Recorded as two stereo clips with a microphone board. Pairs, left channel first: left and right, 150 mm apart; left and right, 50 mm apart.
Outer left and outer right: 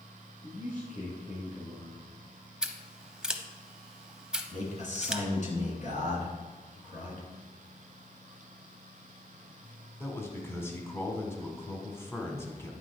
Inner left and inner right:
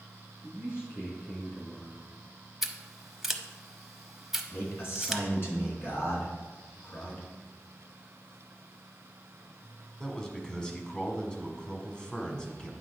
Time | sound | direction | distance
0.4 | a man speaking | 55° left (ahead or behind) | 3.5 m
2.6 | scissors | 5° right (ahead or behind) | 0.7 m
4.5 | a man speaking | 55° left (ahead or behind) | 2.5 m
10.0 | a man speaking | 20° left (ahead or behind) | 1.6 m